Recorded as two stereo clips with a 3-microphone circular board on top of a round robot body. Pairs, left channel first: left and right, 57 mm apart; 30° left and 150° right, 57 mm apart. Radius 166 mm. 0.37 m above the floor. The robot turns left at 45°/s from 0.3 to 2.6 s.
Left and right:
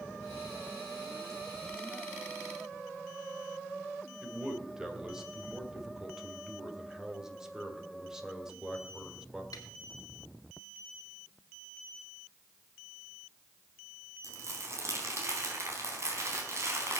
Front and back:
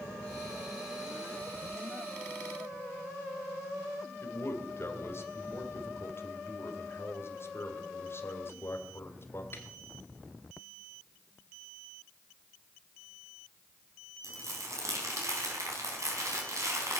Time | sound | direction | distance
4.2 | a man speaking | 10° right | 2 m
9.5 | a snare drum | 80° left | 1.6 m
14.2 | crumpling | 125° right | 4.5 m